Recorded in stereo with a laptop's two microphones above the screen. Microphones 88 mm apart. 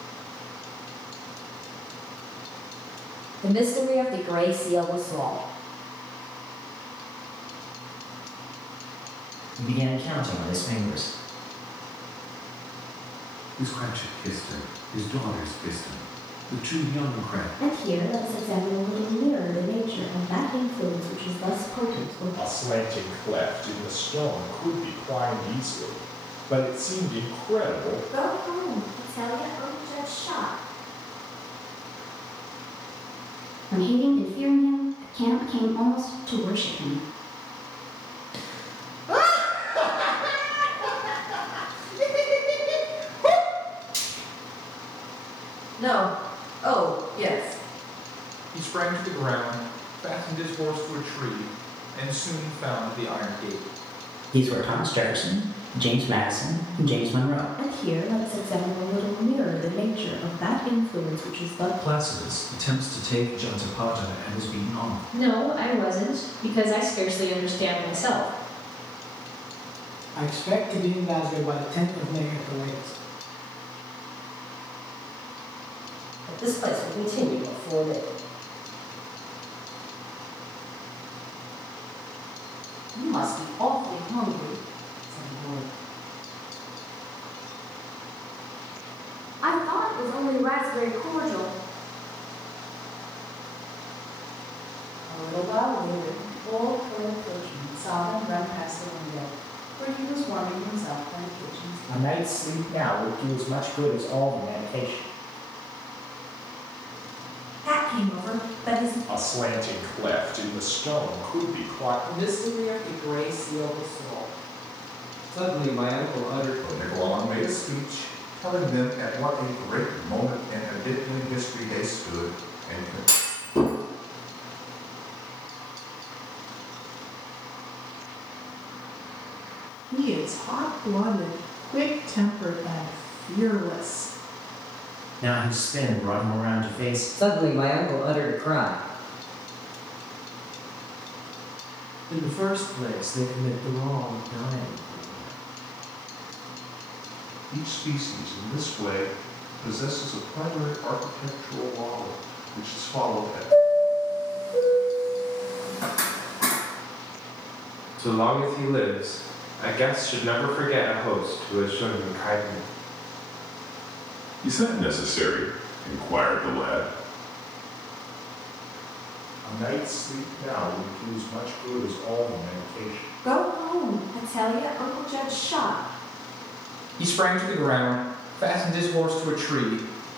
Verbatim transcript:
The mystery of the gray seal was solved. He began counting on his fingers. Miss Cratchit kissed her. His daughters kissed him. The two young Cratchits. And here let us examine a little nearer the nature of that influence which is thus potent with a slanting cleft in the stone could be climbed easily, but it seemed incredible. Go home and tell your Uncle Judge Shot. From hating and fearing him, the camp came almost to worship him. No. Oh, yes. He sprang to the ground, fastened his horse to a tree, and soon found the iron gate. These were Thomas Jefferson, James Madison, and James Monroe. And here let us examine a little nearer the nature of that influence which is but Placidus attempts to take Jantapata and is beaten off. No, I wasn't, because I scarcely understand myself. I expect to be in Glasgow by the tenth of May at the latest. This place will continue before it. You must be awfully hungry, said the boy. I thought it was only raspberry cordial. A little while later, old Philip Coachman saw him run past the window, where he was warming himself by the kitchen. A night's sleep now would do as much good as all the medication. Came over, but his a slanting cleft in the stone could be caught. The mystery of the gray seal was solved. Suddenly my uncle uttered Nicolon made a speech, telling them at what a great moment in Adityan history they stood, and he is hot-blooded, quick-tempered, and fearless. Now his spin brought him around to face. Suddenly my uncle uttered a cry. In the first place, they commit the wrong of dying. Each species in this way possesses a primary architectural model which is followed at. So long as he lives, a guest should never forget a host who has shown him kindness. Is that necessary? Inquired the lad. A night's sleep now would do as much good as all the medication. Go home and tell your Uncle Judge Shot. He sprang to the ground, fastened his horse to a tree,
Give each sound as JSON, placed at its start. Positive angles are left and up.
{"t": 3.4, "sound": "a woman speaking", "side_deg": -65, "distance_m": 0.6}
{"t": 9.6, "sound": "a man speaking", "side_deg": 55, "distance_m": 0.8}
{"t": 13.6, "sound": "a man speaking", "side_deg": 20, "distance_m": 1.1}
{"t": 17.6, "sound": "a woman speaking", "side_deg": 40, "distance_m": 0.8}
{"t": 22.4, "sound": "a man speaking", "side_deg": 45, "distance_m": 0.5}
{"t": 28.1, "sound": "a woman speaking", "side_deg": 45, "distance_m": 1.2}
{"t": 33.7, "sound": "a woman speaking", "side_deg": 45, "distance_m": 1.6}
{"t": 38.3, "sound": "laughter", "side_deg": 5, "distance_m": 0.6}
{"t": 43.9, "sound": "frying", "side_deg": -35, "distance_m": 1.0}
{"t": 45.8, "sound": "a woman speaking", "side_deg": 15, "distance_m": 0.8}
{"t": 48.5, "sound": "a man speaking", "side_deg": -15, "distance_m": 0.7}
{"t": 54.3, "sound": "a man speaking", "side_deg": -70, "distance_m": 0.5}
{"t": 57.6, "sound": "a woman speaking", "side_deg": 20, "distance_m": 0.9}
{"t": 61.8, "sound": "a man speaking", "side_deg": 45, "distance_m": 1.1}
{"t": 65.1, "sound": "a woman speaking", "side_deg": 60, "distance_m": 1.1}
{"t": 70.2, "sound": "a man speaking", "side_deg": 15, "distance_m": 1.0}
{"t": 76.3, "sound": "a man speaking", "side_deg": 35, "distance_m": 1.2}
{"t": 83.0, "sound": "a woman speaking", "side_deg": -40, "distance_m": 0.9}
{"t": 89.4, "sound": "a woman speaking", "side_deg": -40, "distance_m": 0.6}
{"t": 95.1, "sound": "a woman speaking", "side_deg": 45, "distance_m": 1.1}
{"t": 101.9, "sound": "a man speaking", "side_deg": 50, "distance_m": 0.7}
{"t": 107.7, "sound": "a woman speaking", "side_deg": 0, "distance_m": 0.9}
{"t": 109.1, "sound": "a man speaking", "side_deg": -35, "distance_m": 0.6}
{"t": 112.0, "sound": "a woman speaking", "side_deg": 40, "distance_m": 1.0}
{"t": 115.3, "sound": "a man speaking", "side_deg": 40, "distance_m": 1.1}
{"t": 116.6, "sound": "a man speaking", "side_deg": 50, "distance_m": 1.5}
{"t": 123.1, "sound": "a clunk", "side_deg": 50, "distance_m": 1.5}
{"t": 129.9, "sound": "a woman speaking", "side_deg": -35, "distance_m": 1.2}
{"t": 135.2, "sound": "a man speaking", "side_deg": -25, "distance_m": 0.6}
{"t": 137.2, "sound": "a man speaking", "side_deg": 70, "distance_m": 1.0}
{"t": 142.1, "sound": "a woman speaking", "side_deg": -20, "distance_m": 0.5}
{"t": 147.5, "sound": "a man speaking", "side_deg": 55, "distance_m": 1.0}
{"t": 153.5, "sound": "a chime", "side_deg": 45, "distance_m": 1.6}
{"t": 158.0, "sound": "a man speaking", "side_deg": 40, "distance_m": 1.1}
{"t": 164.4, "sound": "a man speaking", "side_deg": 10, "distance_m": 1.1}
{"t": 169.4, "sound": "a man speaking", "side_deg": -20, "distance_m": 0.8}
{"t": 173.2, "sound": "a woman speaking", "side_deg": 50, "distance_m": 1.5}
{"t": 177.0, "sound": "a man speaking", "side_deg": -55, "distance_m": 0.7}